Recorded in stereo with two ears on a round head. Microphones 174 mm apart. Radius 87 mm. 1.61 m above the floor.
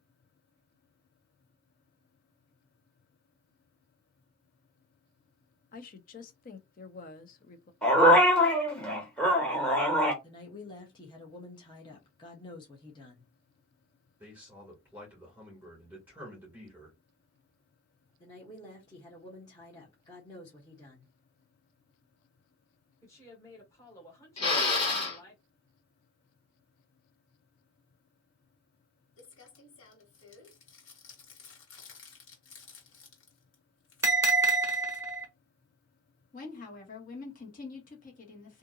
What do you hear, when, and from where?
5.7 s a woman speaking: 45° left (ahead or behind), 0.6 m
7.8 s a dog barking: 5° left (ahead or behind), 1.3 m
10.2 s a woman speaking: 25° left (ahead or behind), 1.0 m
14.2 s a man speaking: 10° right (ahead or behind), 2.5 m
18.2 s a woman speaking: 20° left (ahead or behind), 1.6 m
23.0 s a woman speaking: 15° left (ahead or behind), 1.8 m
24.4 s a drill: 30° left (ahead or behind), 1.6 m
29.2 s crumpling: 70° left (ahead or behind), 1.6 m
34.0 s a bell: 15° right (ahead or behind), 0.8 m
36.3 s a woman speaking: 45° left (ahead or behind), 1.6 m